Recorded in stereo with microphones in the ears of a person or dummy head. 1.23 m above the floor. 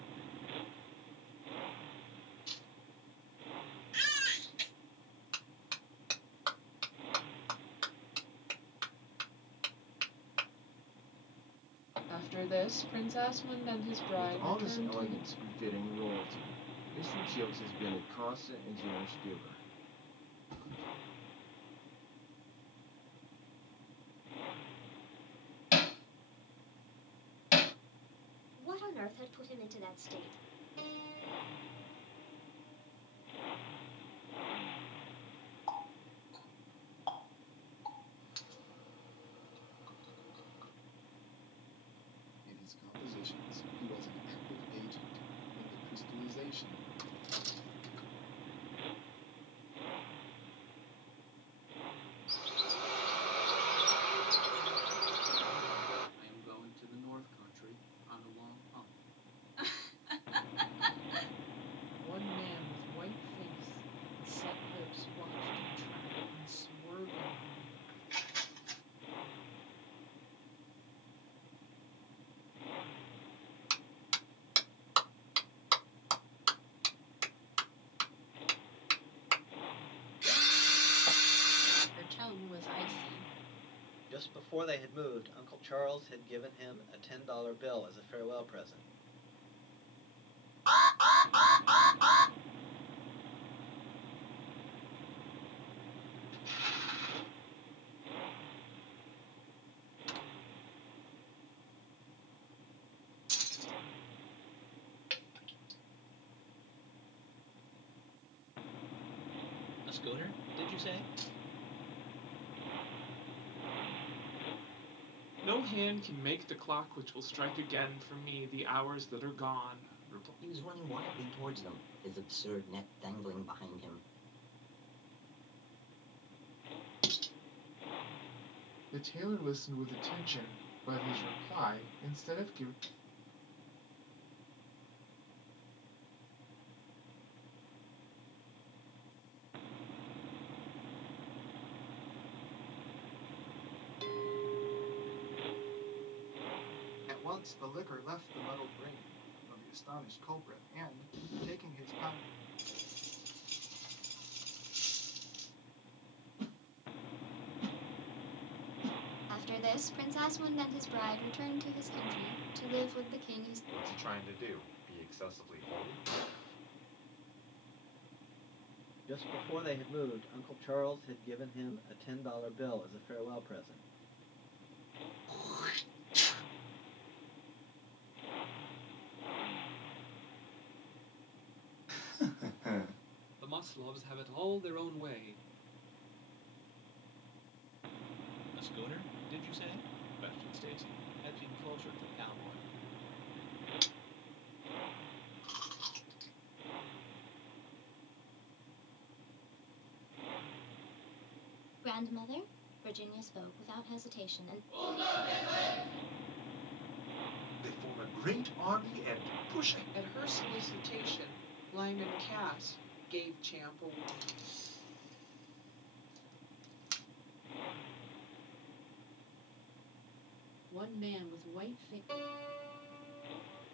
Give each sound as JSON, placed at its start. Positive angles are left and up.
{"t": 2.5, "sound": "a camera shutter", "side_deg": 25, "distance_m": 0.9}
{"t": 3.9, "sound": "a baby crying", "side_deg": -60, "distance_m": 1.6}
{"t": 5.3, "sound": "a clap", "side_deg": -25, "distance_m": 0.9}
{"t": 12.1, "sound": "a woman speaking", "side_deg": 15, "distance_m": 1.0}
{"t": 14.2, "sound": "a man speaking", "side_deg": -25, "distance_m": 1.6}
{"t": 20.5, "sound": "a thud", "side_deg": -40, "distance_m": 0.7}
{"t": 25.7, "sound": "hammering", "side_deg": 45, "distance_m": 0.8}
{"t": 28.6, "sound": "a woman speaking", "side_deg": -85, "distance_m": 1.2}
{"t": 30.8, "sound": "a piano", "side_deg": -60, "distance_m": 1.6}
{"t": 35.7, "sound": "a running tap", "side_deg": 25, "distance_m": 0.7}
{"t": 42.5, "sound": "a man speaking", "side_deg": 45, "distance_m": 0.7}
{"t": 47.0, "sound": "a crack", "side_deg": -85, "distance_m": 1.3}
{"t": 52.3, "sound": "a bird", "side_deg": -55, "distance_m": 1.6}
{"t": 56.2, "sound": "a man speaking", "side_deg": -80, "distance_m": 0.8}
{"t": 59.6, "sound": "a giggle", "side_deg": -50, "distance_m": 1.4}
{"t": 62.0, "sound": "a woman speaking", "side_deg": 5, "distance_m": 1.0}
{"t": 67.9, "sound": "tearing paper", "side_deg": -55, "distance_m": 1.5}
{"t": 73.7, "sound": "a clap", "side_deg": -75, "distance_m": 1.4}
{"t": 80.2, "sound": "a drill", "side_deg": -15, "distance_m": 1.5}
{"t": 82.0, "sound": "a woman speaking", "side_deg": -20, "distance_m": 1.4}
{"t": 84.1, "sound": "a man speaking", "side_deg": 5, "distance_m": 0.9}
{"t": 90.7, "sound": "an alarm", "side_deg": -45, "distance_m": 1.2}
{"t": 96.3, "sound": "crushing", "side_deg": -20, "distance_m": 0.8}
{"t": 100.1, "sound": "snoring", "side_deg": -50, "distance_m": 0.9}
{"t": 103.3, "sound": "keys jangling", "side_deg": -55, "distance_m": 0.9}
{"t": 105.1, "sound": "dripping", "side_deg": -15, "distance_m": 1.1}
{"t": 109.8, "sound": "a man speaking", "side_deg": -35, "distance_m": 0.6}
{"t": 111.2, "sound": "a camera shutter", "side_deg": -20, "distance_m": 1.5}
{"t": 115.4, "sound": "a woman speaking", "side_deg": -15, "distance_m": 0.5}
{"t": 120.4, "sound": "a man speaking", "side_deg": 0, "distance_m": 1.1}
{"t": 127.0, "sound": "dishes clattering", "side_deg": -20, "distance_m": 0.5}
{"t": 128.9, "sound": "a man speaking", "side_deg": -25, "distance_m": 0.8}
{"t": 132.8, "sound": "a piano", "side_deg": 30, "distance_m": 1.4}
{"t": 144.0, "sound": "a clink", "side_deg": -25, "distance_m": 0.8}
{"t": 147.1, "sound": "a man speaking", "side_deg": -20, "distance_m": 1.4}
{"t": 151.1, "sound": "a camera shutter", "side_deg": 35, "distance_m": 0.6}
{"t": 152.6, "sound": "a dropped coin", "side_deg": -20, "distance_m": 1.7}
{"t": 156.4, "sound": "a whoosh", "side_deg": -40, "distance_m": 0.9}
{"t": 159.3, "sound": "a woman speaking", "side_deg": -80, "distance_m": 0.8}
{"t": 163.7, "sound": "a man speaking", "side_deg": -20, "distance_m": 1.3}
{"t": 166.1, "sound": "a gunshot", "side_deg": 75, "distance_m": 0.8}
{"t": 169.1, "sound": "a man speaking", "side_deg": 5, "distance_m": 0.5}
{"t": 175.3, "sound": "throat clearing", "side_deg": 60, "distance_m": 0.6}
{"t": 181.9, "sound": "laughter", "side_deg": -10, "distance_m": 1.2}
{"t": 183.4, "sound": "a man speaking", "side_deg": -45, "distance_m": 0.5}
{"t": 188.6, "sound": "a man speaking", "side_deg": -30, "distance_m": 0.5}
{"t": 193.8, "sound": "scissors", "side_deg": 5, "distance_m": 1.2}
{"t": 195.4, "sound": "chewing", "side_deg": 5, "distance_m": 1.0}
{"t": 201.8, "sound": "a woman speaking", "side_deg": 75, "distance_m": 0.8}
{"t": 204.7, "sound": "a shout", "side_deg": -15, "distance_m": 1.2}
{"t": 207.6, "sound": "a man speaking", "side_deg": -65, "distance_m": 1.4}
{"t": 209.9, "sound": "a woman speaking", "side_deg": -70, "distance_m": 1.2}
{"t": 214.1, "sound": "tape being pulled", "side_deg": -60, "distance_m": 0.6}
{"t": 220.7, "sound": "a woman speaking", "side_deg": -80, "distance_m": 0.8}
{"t": 222.1, "sound": "a piano", "side_deg": -5, "distance_m": 1.1}